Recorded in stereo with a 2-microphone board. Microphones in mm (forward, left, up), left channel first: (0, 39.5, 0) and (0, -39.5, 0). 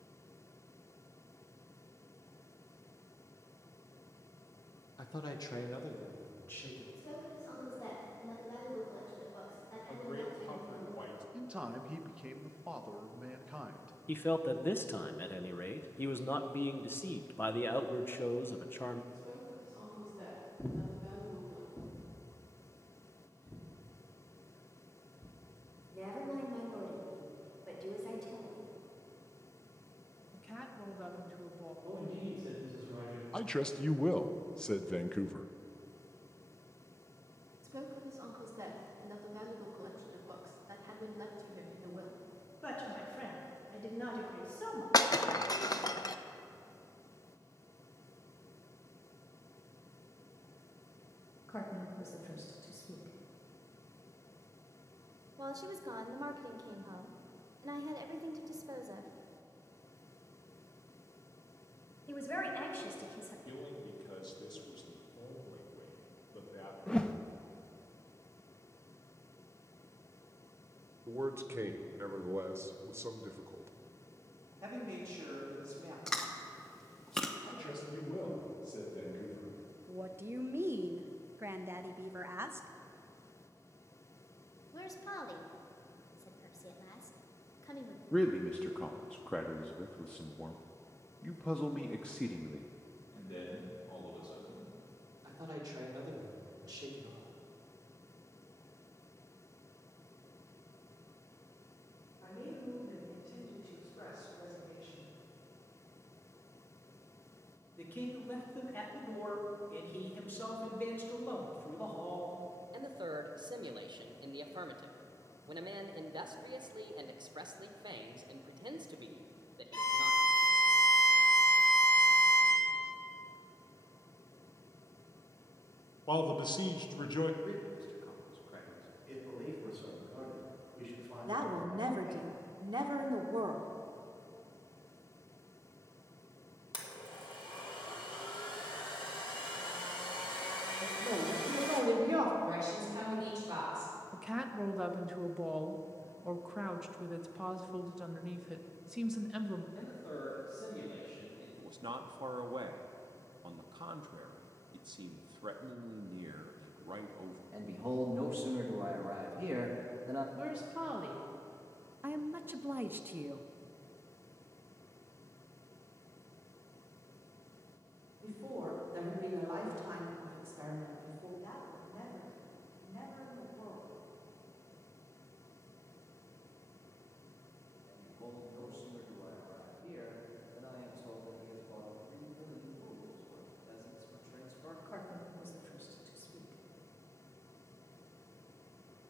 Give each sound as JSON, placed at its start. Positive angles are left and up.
{"t": 5.0, "sound": "a man speaking", "side_deg": 65, "distance_m": 0.7}
{"t": 7.0, "sound": "a woman speaking", "side_deg": 55, "distance_m": 5.0}
{"t": 9.9, "sound": "a man speaking", "side_deg": 85, "distance_m": 2.0}
{"t": 11.3, "sound": "a man speaking", "side_deg": -15, "distance_m": 0.8}
{"t": 14.1, "sound": "a man speaking", "side_deg": 30, "distance_m": 0.7}
{"t": 19.1, "sound": "a woman speaking", "side_deg": -20, "distance_m": 5.0}
{"t": 20.6, "sound": "breathing", "side_deg": 20, "distance_m": 1.1}
{"t": 25.9, "sound": "a woman speaking", "side_deg": 5, "distance_m": 2.5}
{"t": 30.3, "sound": "a woman speaking", "side_deg": 10, "distance_m": 1.4}
{"t": 31.8, "sound": "a man speaking", "side_deg": -55, "distance_m": 2.5}
{"t": 33.3, "sound": "a man speaking", "side_deg": 10, "distance_m": 0.5}
{"t": 37.6, "sound": "a woman speaking", "side_deg": -35, "distance_m": 2.0}
{"t": 42.6, "sound": "a woman speaking", "side_deg": 20, "distance_m": 1.8}
{"t": 44.9, "sound": "breaking glass", "side_deg": 55, "distance_m": 0.5}
{"t": 51.5, "sound": "a woman speaking", "side_deg": 35, "distance_m": 1.2}
{"t": 55.4, "sound": "a woman speaking", "side_deg": -50, "distance_m": 0.9}
{"t": 62.1, "sound": "a man speaking", "side_deg": 30, "distance_m": 1.7}
{"t": 63.5, "sound": "a man speaking", "side_deg": 65, "distance_m": 1.9}
{"t": 66.9, "sound": "a whoosh", "side_deg": 10, "distance_m": 0.6}
{"t": 71.1, "sound": "a man speaking", "side_deg": -35, "distance_m": 0.8}
{"t": 74.6, "sound": "a man speaking", "side_deg": -40, "distance_m": 2.5}
{"t": 76.1, "sound": "chewing", "side_deg": 5, "distance_m": 0.9}
{"t": 77.4, "sound": "a man speaking", "side_deg": 75, "distance_m": 2.5}
{"t": 79.9, "sound": "a woman speaking", "side_deg": -30, "distance_m": 0.7}
{"t": 84.7, "sound": "a woman speaking", "side_deg": 45, "distance_m": 1.1}
{"t": 88.1, "sound": "a man speaking", "side_deg": 10, "distance_m": 0.6}
{"t": 93.1, "sound": "a man speaking", "side_deg": 65, "distance_m": 4.0}
{"t": 95.2, "sound": "a man speaking", "side_deg": -50, "distance_m": 2.5}
{"t": 102.2, "sound": "a woman speaking", "side_deg": 85, "distance_m": 3.0}
{"t": 107.8, "sound": "a man speaking", "side_deg": 25, "distance_m": 2.0}
{"t": 112.7, "sound": "a man speaking", "side_deg": -70, "distance_m": 0.9}
{"t": 119.7, "sound": "a violin", "side_deg": 55, "distance_m": 4.0}
{"t": 126.1, "sound": "a man speaking", "side_deg": 65, "distance_m": 0.8}
{"t": 127.4, "sound": "a man speaking", "side_deg": 75, "distance_m": 2.0}
{"t": 129.1, "sound": "a man speaking", "side_deg": 0, "distance_m": 4.0}
{"t": 131.3, "sound": "a woman speaking", "side_deg": -75, "distance_m": 1.0}
{"t": 136.7, "sound": "a blender", "side_deg": 80, "distance_m": 1.5}
{"t": 140.8, "sound": "a woman speaking", "side_deg": -60, "distance_m": 1.7}
{"t": 142.4, "sound": "a woman speaking", "side_deg": -50, "distance_m": 4.5}
{"t": 144.1, "sound": "a woman speaking", "side_deg": -5, "distance_m": 0.9}
{"t": 149.8, "sound": "a man speaking", "side_deg": 60, "distance_m": 1.9}
{"t": 151.6, "sound": "a man speaking", "side_deg": -75, "distance_m": 0.6}
{"t": 157.5, "sound": "a man speaking", "side_deg": -30, "distance_m": 1.6}
{"t": 160.3, "sound": "a woman speaking", "side_deg": -15, "distance_m": 0.9}
{"t": 162.0, "sound": "a woman speaking", "side_deg": -25, "distance_m": 0.5}
{"t": 168.2, "sound": "a woman speaking", "side_deg": -35, "distance_m": 3.5}
{"t": 171.4, "sound": "a woman speaking", "side_deg": 70, "distance_m": 3.5}
{"t": 177.9, "sound": "a man speaking", "side_deg": 45, "distance_m": 3.0}
{"t": 184.8, "sound": "a woman speaking", "side_deg": 30, "distance_m": 2.0}